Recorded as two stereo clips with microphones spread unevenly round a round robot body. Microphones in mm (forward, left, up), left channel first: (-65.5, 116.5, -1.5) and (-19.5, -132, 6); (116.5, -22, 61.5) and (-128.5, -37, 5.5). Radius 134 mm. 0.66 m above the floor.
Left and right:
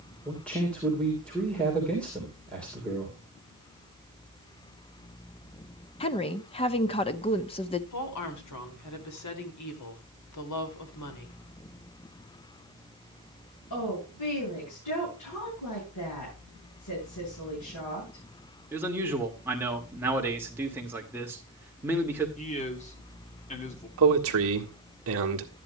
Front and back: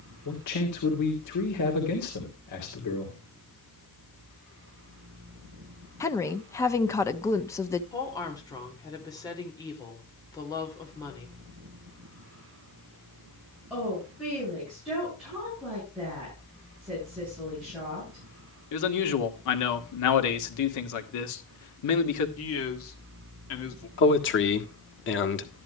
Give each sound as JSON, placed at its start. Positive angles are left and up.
{"t": 0.2, "sound": "a man speaking", "azimuth_deg": 15, "distance_m": 3.0}
{"t": 6.0, "sound": "a woman speaking", "azimuth_deg": 95, "distance_m": 0.8}
{"t": 7.9, "sound": "a woman speaking", "azimuth_deg": 85, "distance_m": 2.5}
{"t": 13.7, "sound": "a woman speaking", "azimuth_deg": 95, "distance_m": 8.0}
{"t": 18.7, "sound": "a man speaking", "azimuth_deg": 5, "distance_m": 1.9}
{"t": 22.4, "sound": "a man speaking", "azimuth_deg": 40, "distance_m": 1.9}
{"t": 24.0, "sound": "a man speaking", "azimuth_deg": -40, "distance_m": 1.6}